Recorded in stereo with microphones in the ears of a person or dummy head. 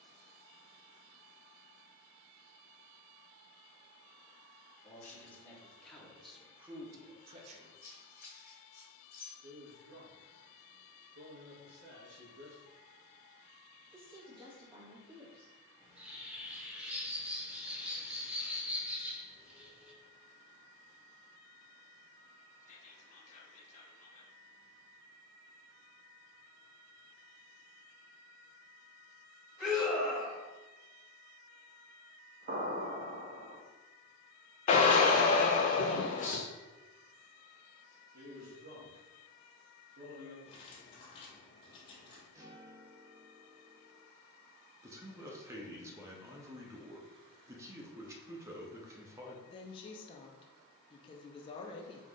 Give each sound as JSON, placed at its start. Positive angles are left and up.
{"t": 4.8, "sound": "a man speaking", "side_deg": 20, "distance_m": 1.5}
{"t": 7.8, "sound": "keys jangling", "side_deg": -15, "distance_m": 1.1}
{"t": 9.4, "sound": "a man speaking", "side_deg": -75, "distance_m": 1.2}
{"t": 13.9, "sound": "a woman speaking", "side_deg": -25, "distance_m": 1.3}
{"t": 15.8, "sound": "a bird", "side_deg": -5, "distance_m": 0.9}
{"t": 22.7, "sound": "whispering", "side_deg": 45, "distance_m": 1.0}
{"t": 29.6, "sound": "a scream", "side_deg": 0, "distance_m": 1.2}
{"t": 32.5, "sound": "an explosion", "side_deg": -40, "distance_m": 0.8}
{"t": 34.7, "sound": "a drill", "side_deg": 40, "distance_m": 0.6}
{"t": 38.1, "sound": "a man speaking", "side_deg": -55, "distance_m": 1.2}
{"t": 40.5, "sound": "cutlery clinking", "side_deg": 35, "distance_m": 1.6}
{"t": 42.4, "sound": "a guitar", "side_deg": -10, "distance_m": 0.9}
{"t": 44.8, "sound": "a man speaking", "side_deg": -15, "distance_m": 0.6}
{"t": 49.5, "sound": "a woman speaking", "side_deg": 20, "distance_m": 0.5}